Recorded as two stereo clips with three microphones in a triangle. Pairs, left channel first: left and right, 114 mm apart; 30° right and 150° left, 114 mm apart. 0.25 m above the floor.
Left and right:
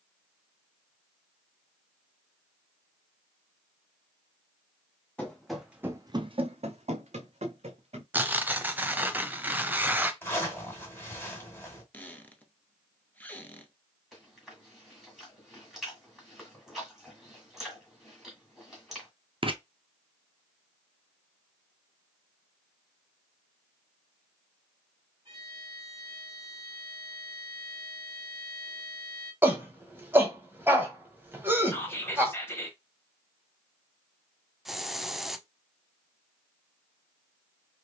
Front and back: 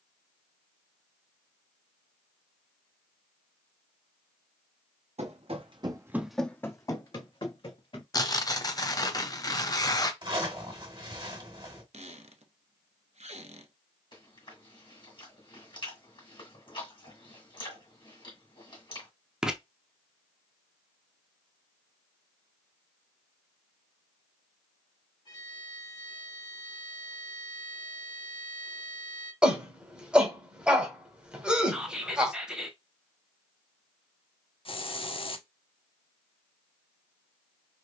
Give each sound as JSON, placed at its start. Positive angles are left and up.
{"t": 5.2, "sound": "running footsteps", "azimuth_deg": 170, "distance_m": 0.8}
{"t": 8.1, "sound": "tearing paper", "azimuth_deg": -30, "distance_m": 0.6}
{"t": 10.2, "sound": "a zipper", "azimuth_deg": 155, "distance_m": 1.6}
{"t": 11.9, "sound": "a squeak", "azimuth_deg": 165, "distance_m": 0.7}
{"t": 14.1, "sound": "chewing", "azimuth_deg": -5, "distance_m": 2.0}
{"t": 19.4, "sound": "writing", "azimuth_deg": -125, "distance_m": 0.6}
{"t": 25.2, "sound": "a violin", "azimuth_deg": -60, "distance_m": 2.0}
{"t": 29.4, "sound": "a shout", "azimuth_deg": -140, "distance_m": 1.3}
{"t": 31.7, "sound": "whispering", "azimuth_deg": 80, "distance_m": 1.2}
{"t": 34.6, "sound": "a hiss", "azimuth_deg": -5, "distance_m": 0.5}